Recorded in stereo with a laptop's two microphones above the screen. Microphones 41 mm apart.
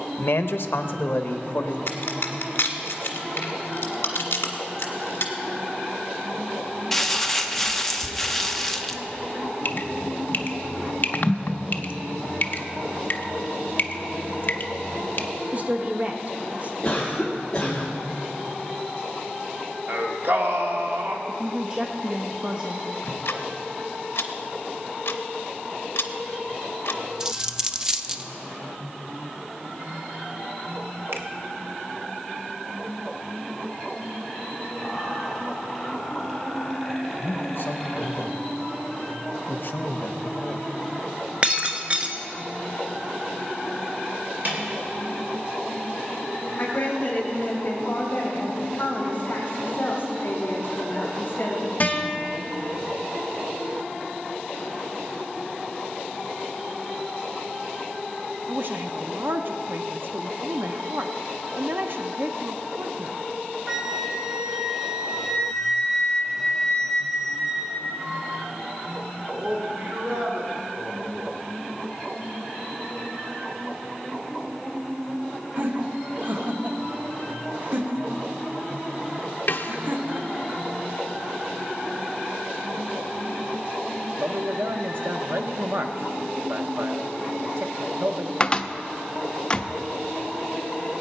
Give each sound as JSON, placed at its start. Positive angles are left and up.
{"t": 0.2, "sound": "a man speaking", "side_deg": 65, "distance_m": 0.7}
{"t": 1.9, "sound": "a crack", "side_deg": 65, "distance_m": 1.6}
{"t": 6.9, "sound": "crumpling", "side_deg": 5, "distance_m": 0.9}
{"t": 9.7, "sound": "dripping", "side_deg": 45, "distance_m": 0.8}
{"t": 15.5, "sound": "a woman speaking", "side_deg": -40, "distance_m": 1.5}
{"t": 16.8, "sound": "a cough", "side_deg": 20, "distance_m": 2.5}
{"t": 19.9, "sound": "singing", "side_deg": -65, "distance_m": 1.4}
{"t": 21.3, "sound": "a woman speaking", "side_deg": -25, "distance_m": 0.9}
{"t": 23.0, "sound": "ticking", "side_deg": 70, "distance_m": 0.7}
{"t": 27.2, "sound": "a dropped coin", "side_deg": -10, "distance_m": 0.5}
{"t": 31.1, "sound": "a finger snap", "side_deg": -60, "distance_m": 0.8}
{"t": 34.8, "sound": "a rattle", "side_deg": 0, "distance_m": 4.5}
{"t": 37.2, "sound": "a man speaking", "side_deg": 50, "distance_m": 1.2}
{"t": 41.4, "sound": "breaking glass", "side_deg": -30, "distance_m": 1.3}
{"t": 44.5, "sound": "a snare drum", "side_deg": -50, "distance_m": 3.5}
{"t": 46.6, "sound": "a woman speaking", "side_deg": 50, "distance_m": 3.5}
{"t": 51.8, "sound": "a guitar", "side_deg": 40, "distance_m": 2.5}
{"t": 58.5, "sound": "a woman speaking", "side_deg": -55, "distance_m": 0.6}
{"t": 63.7, "sound": "a flute", "side_deg": -10, "distance_m": 1.8}
{"t": 69.3, "sound": "a man speaking", "side_deg": -65, "distance_m": 2.5}
{"t": 75.6, "sound": "laughter", "side_deg": -45, "distance_m": 0.9}
{"t": 79.5, "sound": "a snare drum", "side_deg": 50, "distance_m": 0.8}
{"t": 84.2, "sound": "a man speaking", "side_deg": -60, "distance_m": 0.7}
{"t": 88.4, "sound": "a cupboard door", "side_deg": 25, "distance_m": 0.6}